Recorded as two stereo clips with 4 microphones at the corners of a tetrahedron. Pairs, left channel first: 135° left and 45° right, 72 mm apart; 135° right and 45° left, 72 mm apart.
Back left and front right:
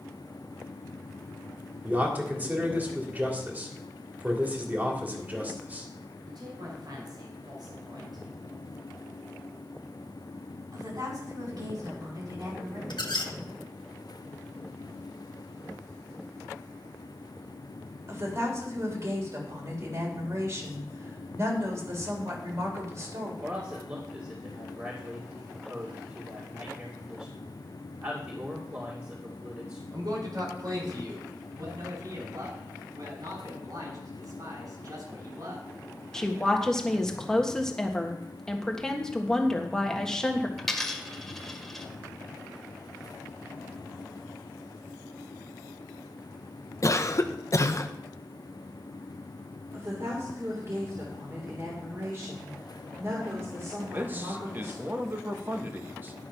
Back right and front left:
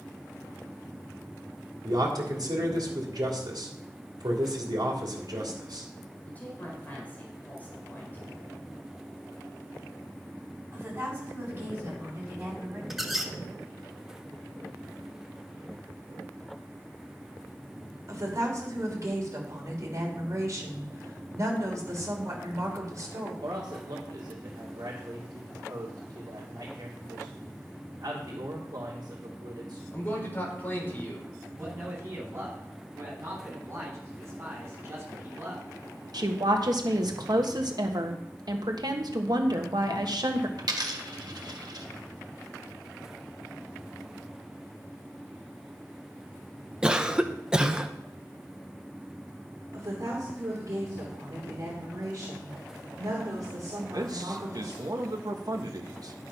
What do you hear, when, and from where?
1.8 s a man speaking: 20° left, 3 m
6.2 s a woman speaking: 65° right, 3.5 m
10.7 s a woman speaking: 15° right, 7.5 m
12.9 s a squeak: 130° left, 1.2 m
18.1 s a woman speaking: straight ahead, 3.5 m
23.4 s a man speaking: 5° left, 2.5 m
29.9 s a man speaking: 70° right, 4 m
31.6 s a man speaking: 10° right, 7.5 m
36.1 s a woman speaking: 55° left, 1.6 m
40.6 s a dropped coin: 45° left, 1.6 m
46.8 s a cough: 120° left, 0.8 m
49.7 s a woman speaking: 5° left, 2.5 m
53.8 s a man speaking: 15° left, 1.3 m